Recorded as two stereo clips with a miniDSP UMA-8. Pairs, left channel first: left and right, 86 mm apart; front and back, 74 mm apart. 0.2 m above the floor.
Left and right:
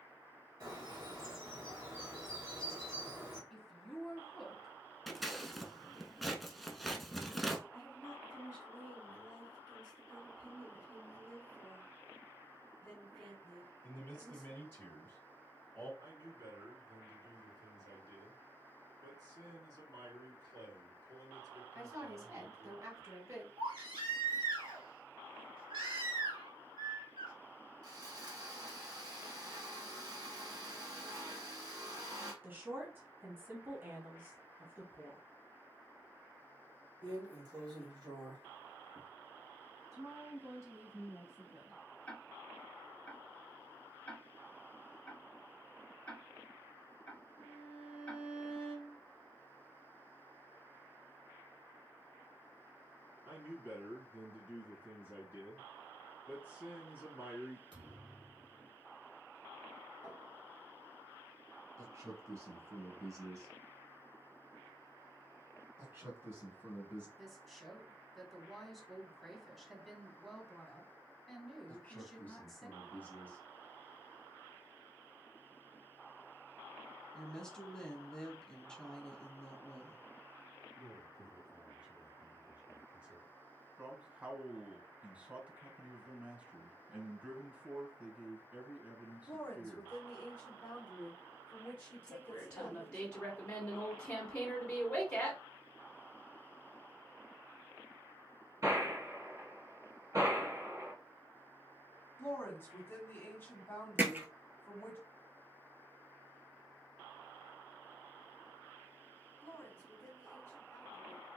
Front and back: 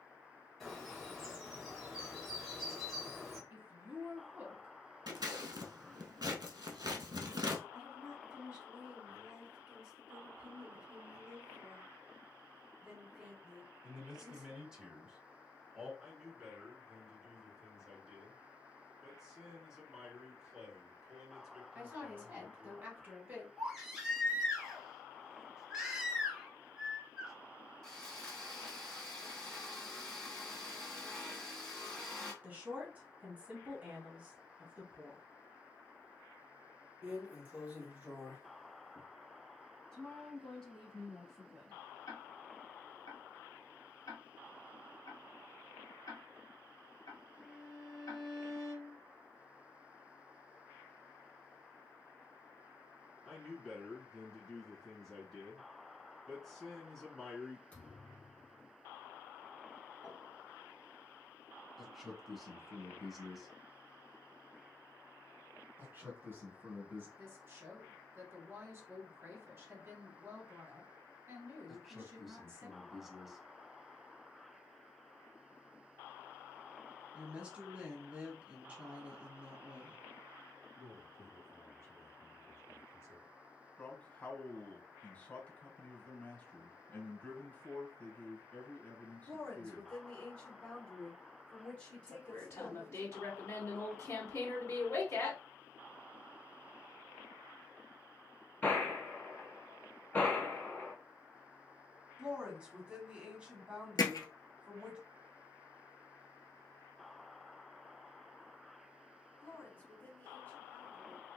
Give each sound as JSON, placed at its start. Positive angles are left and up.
{"t": 0.6, "sound": "a bird", "azimuth_deg": -85, "distance_m": 2.0}
{"t": 3.5, "sound": "a woman speaking", "azimuth_deg": 175, "distance_m": 1.3}
{"t": 5.1, "sound": "scissors", "azimuth_deg": 180, "distance_m": 0.7}
{"t": 7.7, "sound": "a woman speaking", "azimuth_deg": 135, "distance_m": 1.5}
{"t": 13.8, "sound": "a man speaking", "azimuth_deg": 115, "distance_m": 1.4}
{"t": 16.0, "sound": "a man speaking", "azimuth_deg": -100, "distance_m": 2.0}
{"t": 21.8, "sound": "a woman speaking", "azimuth_deg": -125, "distance_m": 2.0}
{"t": 23.6, "sound": "a baby crying", "azimuth_deg": -95, "distance_m": 2.0}
{"t": 27.8, "sound": "sawing", "azimuth_deg": -80, "distance_m": 1.5}
{"t": 32.4, "sound": "a woman speaking", "azimuth_deg": -130, "distance_m": 1.2}
{"t": 37.0, "sound": "a drawer", "azimuth_deg": -115, "distance_m": 1.8}
{"t": 39.9, "sound": "a woman speaking", "azimuth_deg": -70, "distance_m": 1.6}
{"t": 42.1, "sound": "ticking", "azimuth_deg": 15, "distance_m": 1.5}
{"t": 47.4, "sound": "a violin", "azimuth_deg": -60, "distance_m": 1.3}
{"t": 53.2, "sound": "a man speaking", "azimuth_deg": -75, "distance_m": 1.3}
{"t": 57.7, "sound": "a thud", "azimuth_deg": -65, "distance_m": 1.7}
{"t": 60.0, "sound": "a clink", "azimuth_deg": -120, "distance_m": 1.1}
{"t": 61.8, "sound": "a man speaking", "azimuth_deg": -95, "distance_m": 1.2}
{"t": 65.8, "sound": "a man speaking", "azimuth_deg": -135, "distance_m": 2.0}
{"t": 67.2, "sound": "a woman speaking", "azimuth_deg": 180, "distance_m": 1.4}
{"t": 71.7, "sound": "a man speaking", "azimuth_deg": 100, "distance_m": 1.0}
{"t": 77.1, "sound": "a woman speaking", "azimuth_deg": 155, "distance_m": 1.0}
{"t": 80.8, "sound": "a man speaking", "azimuth_deg": -20, "distance_m": 1.5}
{"t": 83.8, "sound": "a man speaking", "azimuth_deg": -40, "distance_m": 1.1}
{"t": 89.3, "sound": "a woman speaking", "azimuth_deg": 50, "distance_m": 1.2}
{"t": 92.1, "sound": "a woman speaking", "azimuth_deg": 20, "distance_m": 1.6}
{"t": 98.6, "sound": "a gunshot", "azimuth_deg": -60, "distance_m": 1.6}
{"t": 102.2, "sound": "a woman speaking", "azimuth_deg": 120, "distance_m": 1.1}
{"t": 104.0, "sound": "hammering", "azimuth_deg": -25, "distance_m": 0.8}
{"t": 109.4, "sound": "a woman speaking", "azimuth_deg": 40, "distance_m": 1.5}